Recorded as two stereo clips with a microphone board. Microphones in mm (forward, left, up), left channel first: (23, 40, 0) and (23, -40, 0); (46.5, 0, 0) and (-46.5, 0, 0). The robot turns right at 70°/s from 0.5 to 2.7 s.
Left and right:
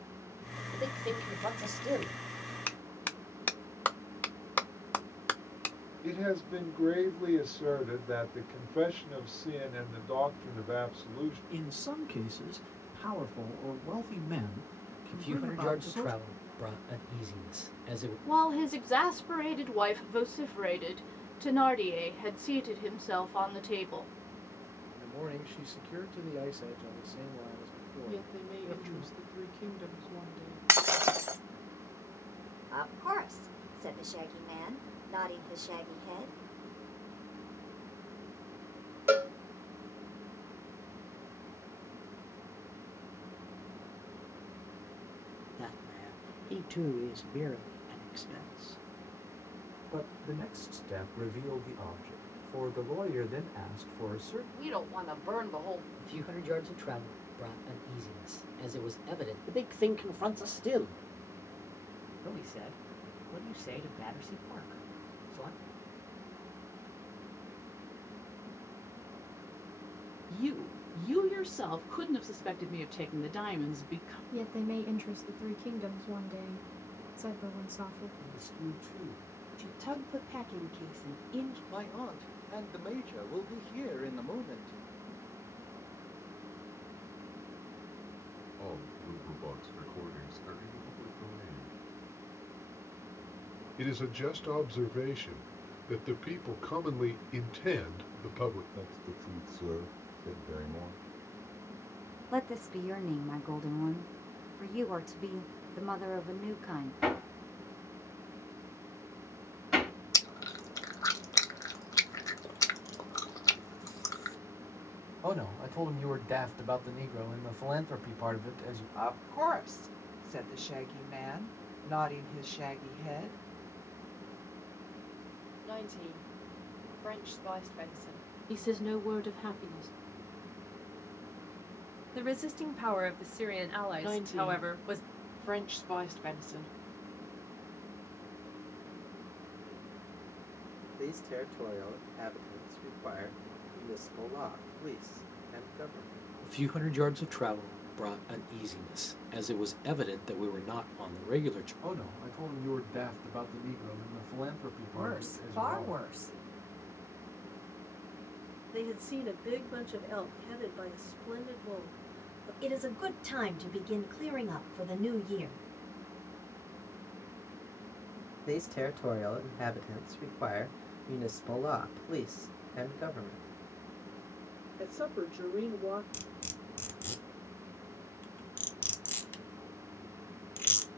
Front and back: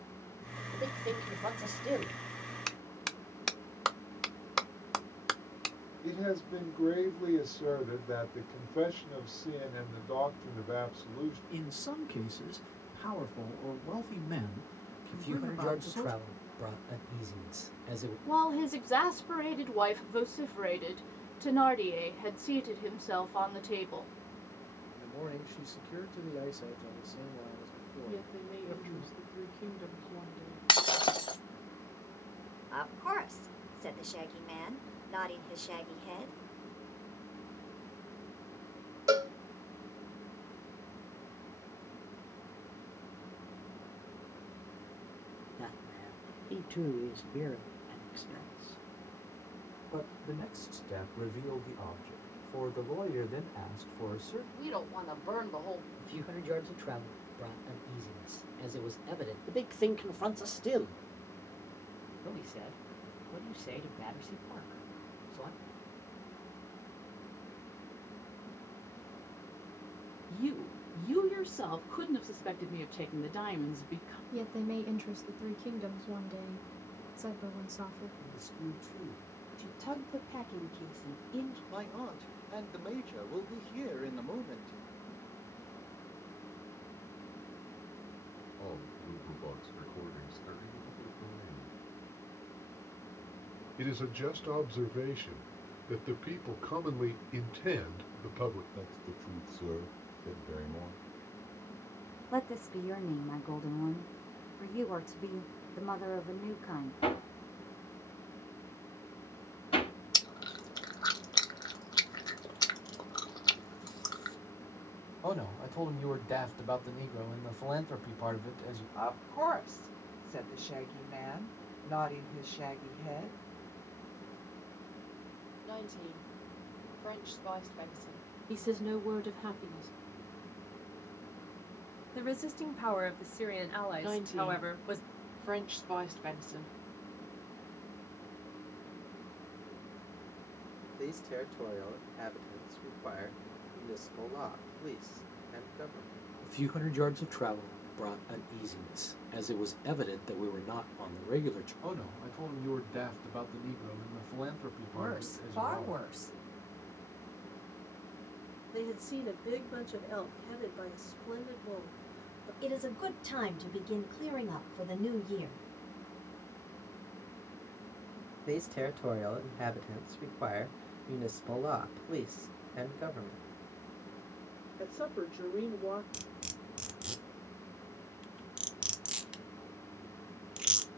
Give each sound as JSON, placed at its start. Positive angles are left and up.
{"t": 0.7, "sound": "a man speaking", "azimuth_deg": 175, "distance_m": 1.5}
{"t": 2.7, "sound": "a clap", "azimuth_deg": 70, "distance_m": 0.6}
{"t": 6.0, "sound": "a man speaking", "azimuth_deg": -20, "distance_m": 1.6}
{"t": 11.5, "sound": "a man speaking", "azimuth_deg": -35, "distance_m": 2.0}
{"t": 15.1, "sound": "a man speaking", "azimuth_deg": -150, "distance_m": 0.9}
{"t": 18.3, "sound": "a woman speaking", "azimuth_deg": 35, "distance_m": 0.9}
{"t": 24.9, "sound": "a man speaking", "azimuth_deg": -20, "distance_m": 1.0}
{"t": 28.1, "sound": "a woman speaking", "azimuth_deg": -10, "distance_m": 0.9}
{"t": 30.7, "sound": "breaking glass", "azimuth_deg": -30, "distance_m": 0.6}
{"t": 32.7, "sound": "a woman speaking", "azimuth_deg": -85, "distance_m": 1.2}
{"t": 39.1, "sound": "a cowbell", "azimuth_deg": -140, "distance_m": 0.8}
{"t": 45.6, "sound": "a man speaking", "azimuth_deg": 15, "distance_m": 0.8}
{"t": 49.9, "sound": "a man speaking", "azimuth_deg": -30, "distance_m": 1.6}
{"t": 54.5, "sound": "a woman speaking", "azimuth_deg": -15, "distance_m": 1.8}
{"t": 56.0, "sound": "a man speaking", "azimuth_deg": -145, "distance_m": 1.0}
{"t": 59.5, "sound": "a man speaking", "azimuth_deg": -65, "distance_m": 1.2}
{"t": 62.2, "sound": "a man speaking", "azimuth_deg": 45, "distance_m": 1.3}
{"t": 70.3, "sound": "a woman speaking", "azimuth_deg": 15, "distance_m": 0.9}
{"t": 74.3, "sound": "a woman speaking", "azimuth_deg": -120, "distance_m": 1.5}
{"t": 78.2, "sound": "a man speaking", "azimuth_deg": -35, "distance_m": 1.5}
{"t": 79.6, "sound": "a woman speaking", "azimuth_deg": -40, "distance_m": 1.1}
{"t": 81.7, "sound": "a man speaking", "azimuth_deg": 60, "distance_m": 0.8}
{"t": 88.6, "sound": "a man speaking", "azimuth_deg": 10, "distance_m": 1.7}
{"t": 93.8, "sound": "a man speaking", "azimuth_deg": -175, "distance_m": 1.1}
{"t": 98.7, "sound": "a man speaking", "azimuth_deg": -90, "distance_m": 1.1}
{"t": 102.3, "sound": "a woman speaking", "azimuth_deg": 0, "distance_m": 0.8}
{"t": 107.0, "sound": "hammering", "azimuth_deg": -5, "distance_m": 1.6}
{"t": 110.1, "sound": "chewing", "azimuth_deg": 45, "distance_m": 0.6}
{"t": 115.2, "sound": "a man speaking", "azimuth_deg": -40, "distance_m": 1.7}
{"t": 119.0, "sound": "a woman speaking", "azimuth_deg": 10, "distance_m": 1.3}
{"t": 125.7, "sound": "a woman speaking", "azimuth_deg": 20, "distance_m": 1.7}
{"t": 128.5, "sound": "a woman speaking", "azimuth_deg": 155, "distance_m": 0.8}
{"t": 132.2, "sound": "a woman speaking", "azimuth_deg": -25, "distance_m": 1.0}
{"t": 134.0, "sound": "a woman speaking", "azimuth_deg": 125, "distance_m": 1.0}
{"t": 141.0, "sound": "a man speaking", "azimuth_deg": -75, "distance_m": 1.0}
{"t": 146.4, "sound": "a man speaking", "azimuth_deg": -5, "distance_m": 0.8}
{"t": 151.8, "sound": "a man speaking", "azimuth_deg": -95, "distance_m": 1.5}
{"t": 154.9, "sound": "a woman speaking", "azimuth_deg": -120, "distance_m": 1.1}
{"t": 158.7, "sound": "a woman speaking", "azimuth_deg": -35, "distance_m": 1.3}
{"t": 162.6, "sound": "a woman speaking", "azimuth_deg": -20, "distance_m": 2.0}
{"t": 168.5, "sound": "a man speaking", "azimuth_deg": 125, "distance_m": 0.8}
{"t": 174.8, "sound": "a woman speaking", "azimuth_deg": -60, "distance_m": 1.5}
{"t": 176.1, "sound": "cutlery clinking", "azimuth_deg": 110, "distance_m": 0.5}